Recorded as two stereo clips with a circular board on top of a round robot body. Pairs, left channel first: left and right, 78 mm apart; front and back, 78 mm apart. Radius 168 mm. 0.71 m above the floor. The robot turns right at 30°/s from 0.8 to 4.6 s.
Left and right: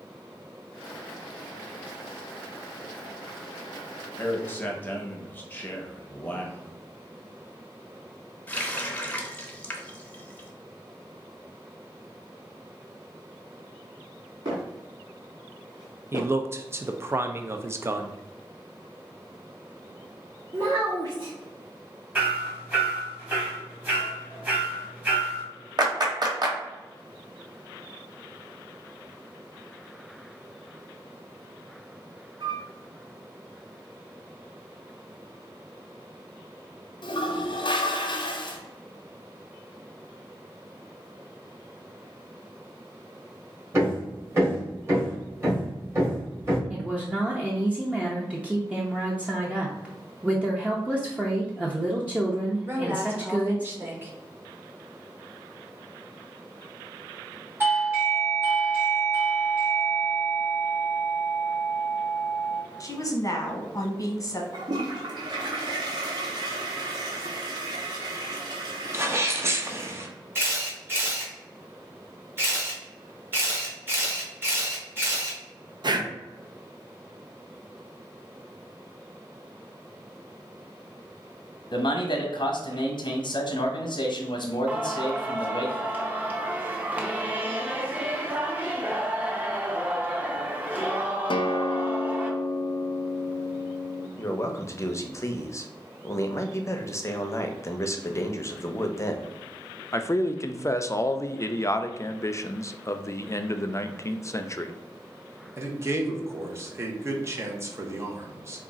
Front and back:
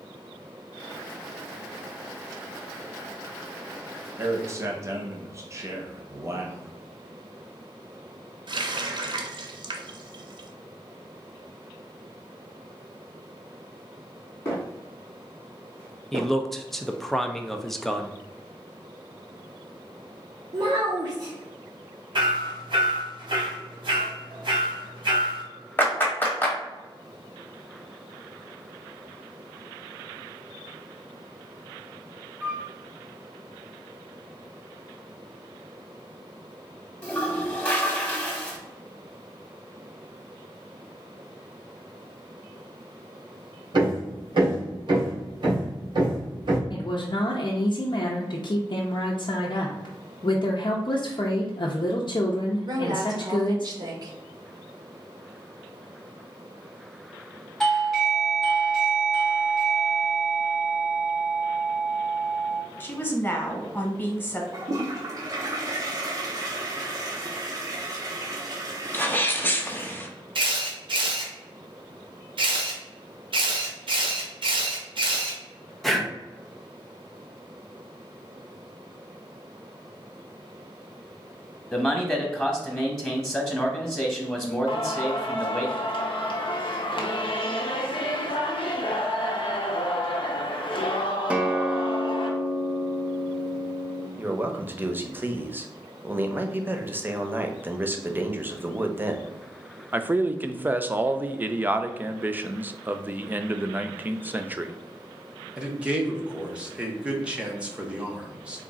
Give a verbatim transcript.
Eric sat down in his chair and laughed. He looked to the priming of his gun. Mouse! It was not an easy matter to keep them right side up, with their helpless freight of little children Run and such goods. Think. She was now on being set. The money that it cost to maintain such an organization was more than saved from the weight. You are welcome to do as you please, only it might be better to stay all night than risk the dangers of the wood then. I freely confess all the idiotic ambitions of the end of the nineteenth century. And it gave, of course, a good chance for the arms.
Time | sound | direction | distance
4.2 | a man speaking | 135° left | 0.9 m
8.5 | a running tap | 160° left | 0.7 m
14.4 | footsteps | 65° right | 1.2 m
16.1 | a man speaking | 85° right | 0.6 m
20.5 | a child speaking | 135° right | 1.1 m
22.1 | hammering | 160° right | 1.8 m
25.8 | a clap | 65° right | 1.5 m
32.4 | a flute | 110° right | 1.7 m
37.0 | a toilet flushing | 75° left | 0.9 m
43.7 | hammering | 150° right | 2.0 m
46.7 | a woman speaking | 20° right | 0.7 m
52.7 | a woman speaking | 150° right | 1.5 m
57.6 | a doorbell | 80° right | 1.7 m
62.8 | a woman speaking | 60° left | 1.2 m
64.5 | a toilet flushing | 130° right | 0.6 m
68.9 | a sneeze | 55° right | 1.1 m
70.3 | a camera shutter | 155° right | 1.2 m
75.8 | breathing | 90° right | 0.8 m
81.7 | a man speaking | 75° left | 1.0 m
84.7 | singing | 20° right | 0.7 m
91.3 | a guitar | 105° left | 0.6 m
94.2 | a man speaking | 125° left | 0.8 m
99.9 | a man speaking | 120° left | 0.5 m
105.6 | a man speaking | 115° right | 1.1 m